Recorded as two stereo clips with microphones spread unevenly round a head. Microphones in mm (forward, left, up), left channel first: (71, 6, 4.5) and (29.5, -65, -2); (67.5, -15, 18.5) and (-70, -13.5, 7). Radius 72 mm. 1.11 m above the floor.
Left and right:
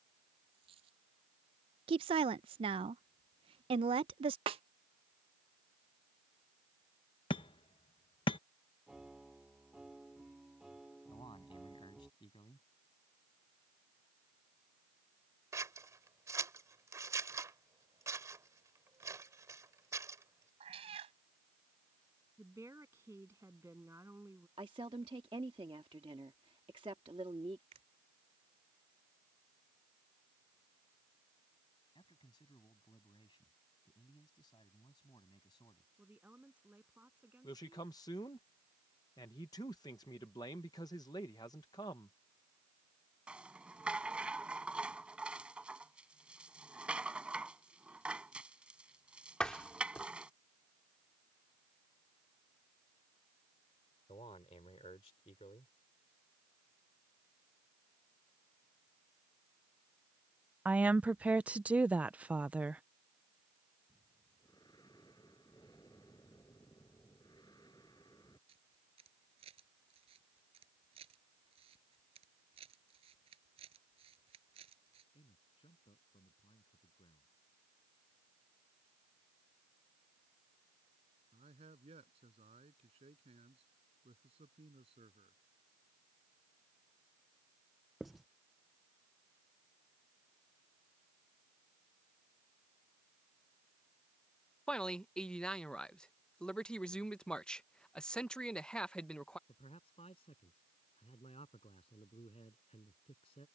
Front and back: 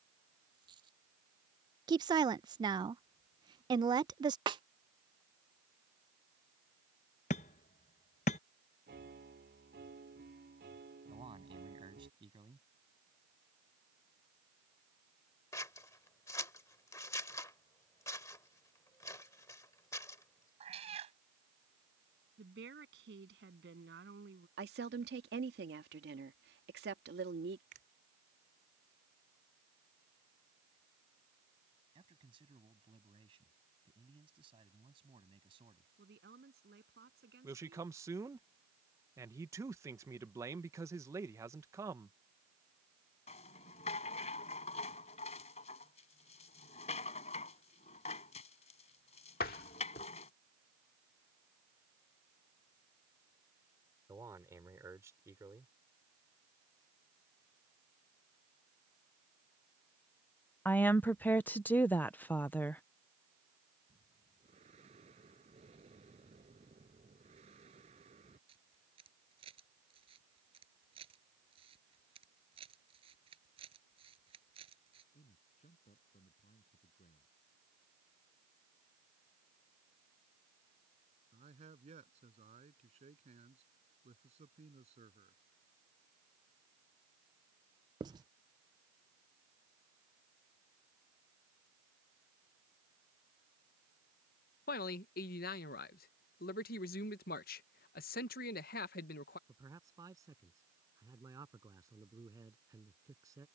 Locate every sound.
0.5 s a dropped coin: 120° right
1.9 s a woman speaking: 120° right
4.5 s a snare drum: 125° right
7.3 s hammering: 45° left
8.9 s a piano: 155° left
11.1 s a man speaking: 120° left
15.5 s scissors: 65° right
20.6 s a cat meowing: 135° right
22.4 s a woman speaking: 165° left
24.6 s a woman speaking: straight behind
27.7 s a finger snap: 150° right
31.9 s a man speaking: 120° left
36.0 s a woman speaking: 160° left
37.4 s a man speaking: 115° left
43.3 s a rattle: 40° right
49.4 s a door slam: 20° right
54.1 s a man speaking: 105° left
60.6 s a woman speaking: 75° right
63.9 s breathing: 130° left
68.5 s a camera shutter: 130° right
75.1 s a man speaking: 45° left
81.3 s a man speaking: 135° right
88.0 s writing: 155° left
94.7 s a man speaking: 20° right
99.5 s a man speaking: 110° left